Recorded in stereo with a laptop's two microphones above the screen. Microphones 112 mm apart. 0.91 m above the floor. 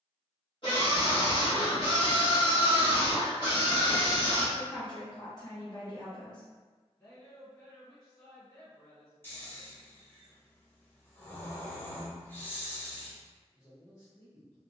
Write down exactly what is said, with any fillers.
Look after it, caught Tiny by the elbows. They knew better which side their brothers fought. Is everyone asleep?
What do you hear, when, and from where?
0.6 s a scream: 50° left (ahead or behind), 1.6 m
4.5 s a woman speaking: 40° left (ahead or behind), 0.7 m
7.0 s a woman speaking: 30° left (ahead or behind), 1.3 m
9.2 s snoring: 20° left (ahead or behind), 1.1 m
13.5 s a man speaking: 25° left (ahead or behind), 1.1 m